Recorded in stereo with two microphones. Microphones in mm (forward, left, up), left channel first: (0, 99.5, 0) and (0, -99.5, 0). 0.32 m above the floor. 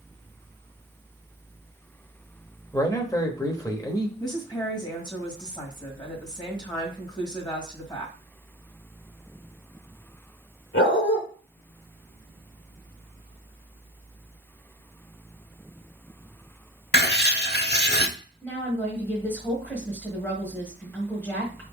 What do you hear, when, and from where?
2.7 s a man speaking: 20° left (ahead or behind), 0.9 m
4.2 s a woman speaking: 25° left (ahead or behind), 1.8 m
10.7 s a dog barking: 65° left (ahead or behind), 1.6 m
16.9 s writing: 60° left (ahead or behind), 0.5 m
18.4 s a woman speaking: 10° left (ahead or behind), 1.3 m